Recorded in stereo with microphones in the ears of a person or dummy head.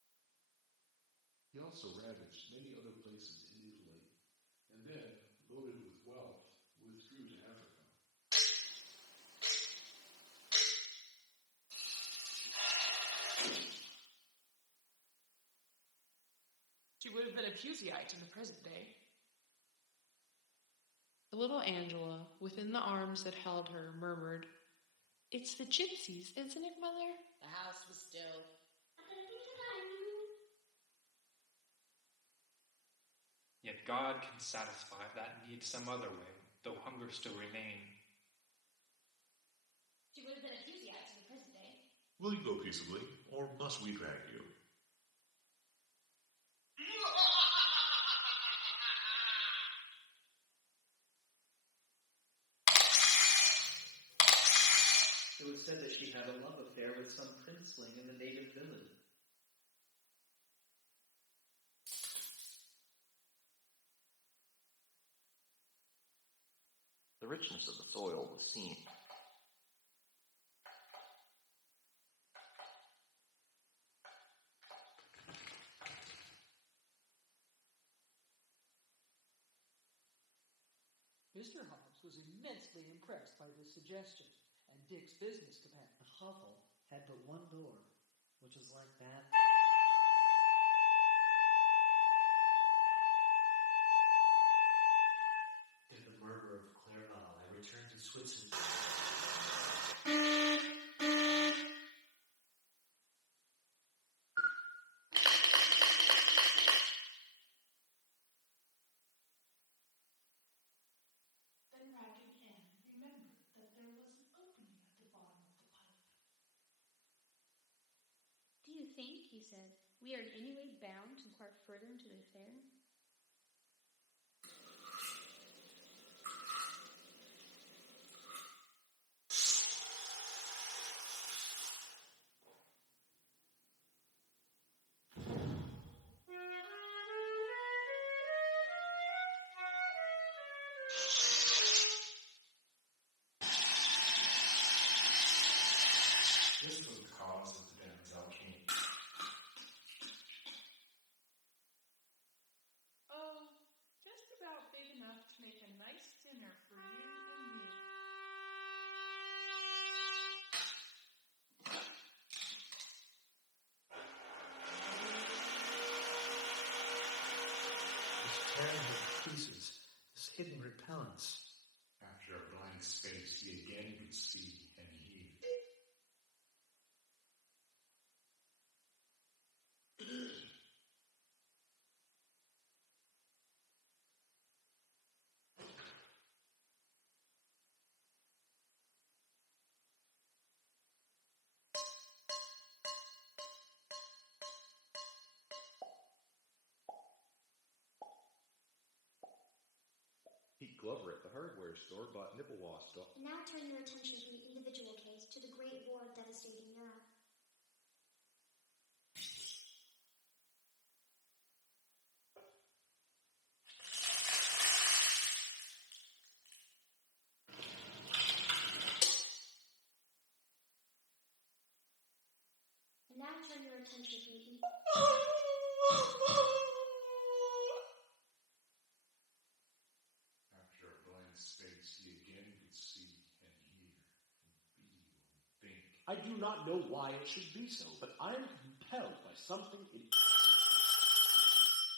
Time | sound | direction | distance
1.5 | a man speaking | 80° right | 0.8 m
8.3 | ticking | 20° right (ahead or behind) | 0.9 m
11.7 | a pop | 55° right (ahead or behind) | 3 m
17.0 | a woman speaking | 75° right (ahead or behind) | 0.8 m
21.3 | a woman speaking | 65° left (ahead or behind) | 0.7 m
27.4 | a woman speaking | 30° right (ahead or behind) | 1.1 m
29.0 | singing | 55° right (ahead or behind) | 4 m
33.6 | a man speaking | centre (ahead or behind) | 1.5 m
40.1 | a woman speaking | 35° right (ahead or behind) | 2.5 m
42.2 | a man speaking | 80° right | 1.2 m
46.8 | laughter | 75° right (ahead or behind) | 5 m
52.7 | a camera shutter | 55° left (ahead or behind) | 0.9 m
55.4 | a man speaking | 40° right (ahead or behind) | 1.7 m
61.9 | a dropped coin | 25° right (ahead or behind) | 2.0 m
67.2 | a man speaking | 10° left (ahead or behind) | 0.8 m
68.9 | an alarm clock | 50° right (ahead or behind) | 3 m
75.0 | crumpling | 50° left (ahead or behind) | 0.9 m
81.3 | a woman speaking | 25° right (ahead or behind) | 0.9 m
86.0 | a man speaking | 35° right (ahead or behind) | 1.1 m
89.3 | a flute | 40° left (ahead or behind) | 0.8 m
95.9 | a man speaking | 75° right (ahead or behind) | 4.5 m
98.5 | crushing | 75° right (ahead or behind) | 0.6 m
100.0 | an alarm | 65° right (ahead or behind) | 5.5 m
104.4 | a camera shutter | 20° right (ahead or behind) | 0.6 m
111.7 | a woman speaking | 60° right (ahead or behind) | 5 m
118.6 | a woman speaking | 10° left (ahead or behind) | 0.8 m
124.4 | cutlery clinking | 55° right (ahead or behind) | 3 m
129.3 | breathing | 60° right (ahead or behind) | 2.0 m
136.3 | a flute | 55° right (ahead or behind) | 4.5 m
140.9 | tearing paper | 70° right (ahead or behind) | 4 m
143.4 | sawing | 10° right (ahead or behind) | 2.5 m
146.6 | a man speaking | 60° right (ahead or behind) | 5 m
148.7 | chewing | 30° right (ahead or behind) | 2.5 m
153.1 | a woman speaking | 20° right (ahead or behind) | 1.3 m
156.8 | a trumpet | 60° right (ahead or behind) | 4.5 m
160.5 | a crack | 55° right (ahead or behind) | 2 m
163.9 | a blender | 35° right (ahead or behind) | 1.8 m
168.2 | a man speaking | 80° left | 1.0 m
172.0 | a man speaking | 50° right (ahead or behind) | 2 m
175.4 | a cowbell | 75° right (ahead or behind) | 3 m
180.0 | a cough | 50° left (ahead or behind) | 1.6 m
185.6 | a whoosh | 50° right (ahead or behind) | 1.8 m
191.7 | dishes clattering | 10° right (ahead or behind) | 0.9 m
195.8 | a pop | 5° right (ahead or behind) | 0.6 m
200.6 | a man speaking | 5° left (ahead or behind) | 0.6 m
203.2 | a woman speaking | 60° left (ahead or behind) | 1.3 m
209.2 | a clunk | 10° right (ahead or behind) | 2.5 m
212.4 | crumpling | 5° right (ahead or behind) | 1.8 m
217.5 | typing on a keyboard | 35° right (ahead or behind) | 2 m
219.0 | breaking glass | 45° left (ahead or behind) | 1.1 m
223.1 | a woman speaking | 25° right (ahead or behind) | 3.5 m
224.6 | crying | 30° right (ahead or behind) | 1.1 m
230.5 | a man speaking | 80° right | 3 m
236.1 | a man speaking | 20° right (ahead or behind) | 0.8 m
240.1 | a phone ringing | 35° left (ahead or behind) | 1.0 m